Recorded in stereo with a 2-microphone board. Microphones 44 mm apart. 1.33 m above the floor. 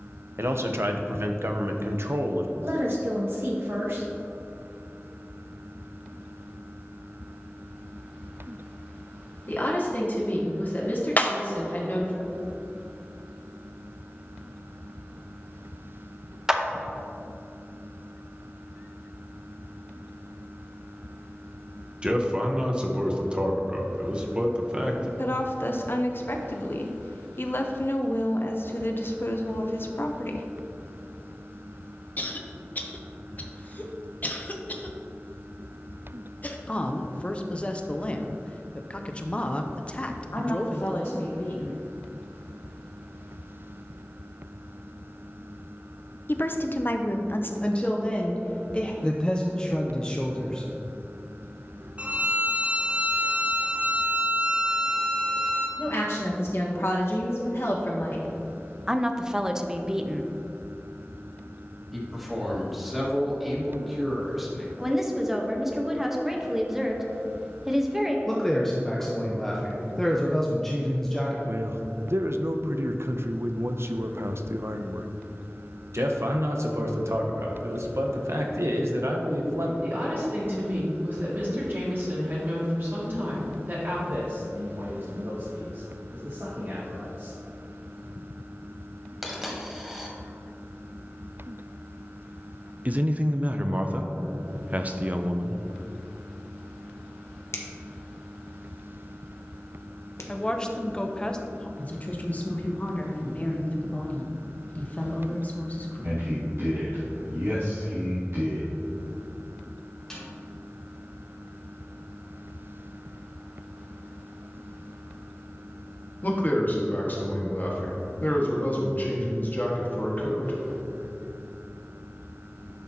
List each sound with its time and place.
0.4 s a man speaking: 65° right (ahead or behind), 0.7 m
2.6 s a woman speaking: 55° right (ahead or behind), 1.7 m
9.5 s a woman speaking: 45° left (ahead or behind), 1.7 m
11.2 s breaking glass: 35° left (ahead or behind), 0.7 m
16.5 s a clap: 10° right (ahead or behind), 0.8 m
22.0 s a man speaking: 20° right (ahead or behind), 1.0 m
25.2 s a woman speaking: 50° left (ahead or behind), 0.8 m
32.2 s a cough: 40° left (ahead or behind), 0.9 m
36.7 s a man speaking: 25° left (ahead or behind), 0.6 m
40.3 s a woman speaking: 55° left (ahead or behind), 0.8 m
46.3 s a woman speaking: 50° left (ahead or behind), 0.6 m
47.6 s a woman speaking: 25° left (ahead or behind), 0.7 m
49.0 s a man speaking: 20° left (ahead or behind), 0.5 m
52.0 s a violin: 30° right (ahead or behind), 0.7 m
55.8 s a woman speaking: 65° left (ahead or behind), 1.5 m
58.9 s a woman speaking: 15° right (ahead or behind), 0.6 m
61.9 s a man speaking: centre (ahead or behind), 1.8 m
64.8 s a woman speaking: 5° right (ahead or behind), 1.1 m
68.3 s a man speaking: 10° left (ahead or behind), 0.7 m
71.5 s a man speaking: 65° right (ahead or behind), 0.6 m
75.9 s a man speaking: 80° right, 1.1 m
79.8 s a woman speaking: 50° right (ahead or behind), 2 m
84.1 s a man speaking: 65° right (ahead or behind), 2.0 m
89.2 s a dropped coin: 5° right (ahead or behind), 1.4 m
92.8 s a man speaking: 35° right (ahead or behind), 0.5 m
97.5 s a finger snap: 80° left, 0.9 m
100.3 s a woman speaking: 15° left (ahead or behind), 0.7 m
101.8 s a woman speaking: 35° left (ahead or behind), 1.3 m
106.0 s a man speaking: 75° right (ahead or behind), 3 m
110.1 s a snare drum: 10° left (ahead or behind), 2.5 m
116.2 s a man speaking: 40° left (ahead or behind), 1.6 m